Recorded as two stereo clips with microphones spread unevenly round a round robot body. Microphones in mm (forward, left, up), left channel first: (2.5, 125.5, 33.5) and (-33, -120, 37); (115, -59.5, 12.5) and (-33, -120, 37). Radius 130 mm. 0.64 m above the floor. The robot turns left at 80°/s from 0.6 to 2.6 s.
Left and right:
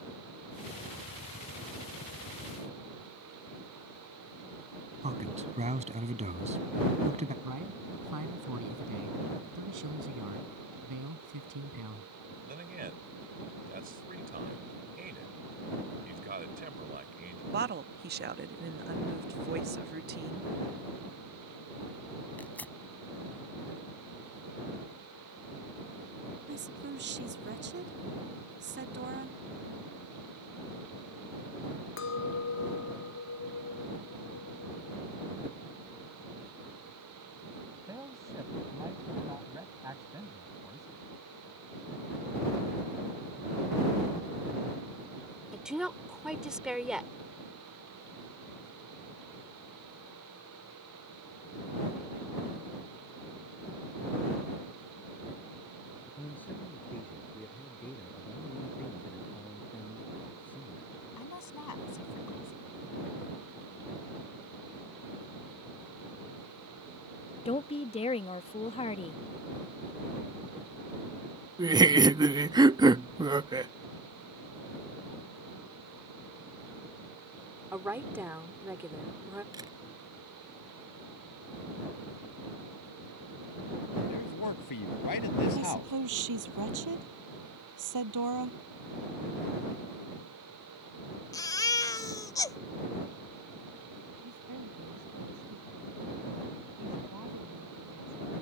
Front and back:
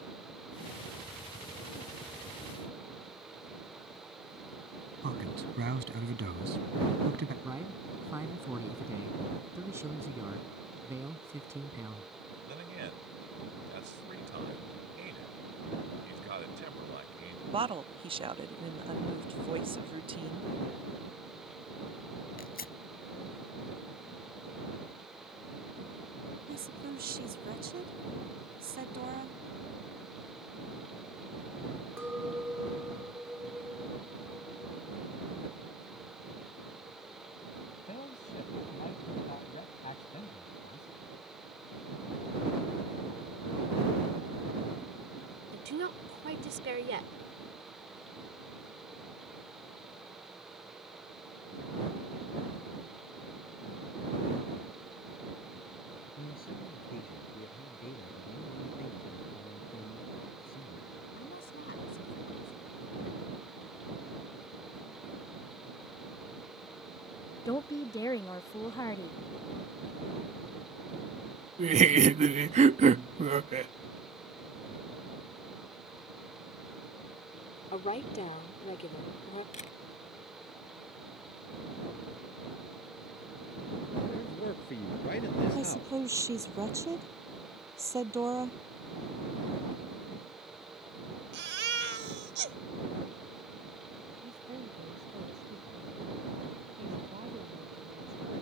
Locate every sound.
5.0 s a man speaking: 160° right
7.4 s a man speaking: 85° right
12.5 s a man speaking: 155° right
17.5 s a woman speaking: 105° right
22.4 s tearing paper: straight ahead
26.5 s a woman speaking: 140° right
32.0 s a clink: 120° left
37.9 s a man speaking: 20° right
45.5 s a woman speaking: 175° left
56.1 s a man speaking: straight ahead
61.2 s a woman speaking: 60° left
67.5 s a woman speaking: 45° left
71.6 s laughter: 160° right
77.7 s a woman speaking: 15° right
79.5 s a camera shutter: 20° right
84.1 s a man speaking: 75° left
85.5 s a woman speaking: 85° right
91.3 s a baby crying: 160° left
94.2 s a woman speaking: 115° right